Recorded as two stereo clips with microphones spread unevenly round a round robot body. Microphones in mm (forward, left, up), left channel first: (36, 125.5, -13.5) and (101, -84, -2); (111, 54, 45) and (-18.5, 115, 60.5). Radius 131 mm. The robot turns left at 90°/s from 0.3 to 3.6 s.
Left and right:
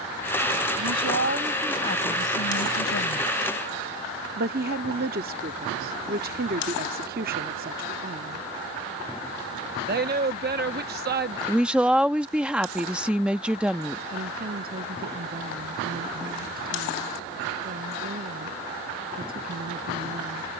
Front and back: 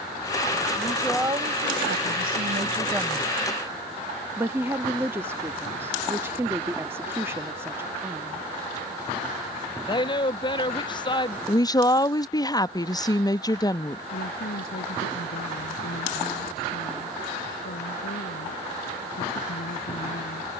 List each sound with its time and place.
0.8 s a woman speaking: 85° right; by 3.3 s 50° left
4.4 s a woman speaking: 125° right
9.9 s a woman speaking: 55° right
11.5 s a woman speaking: 15° left
14.1 s a woman speaking: 25° right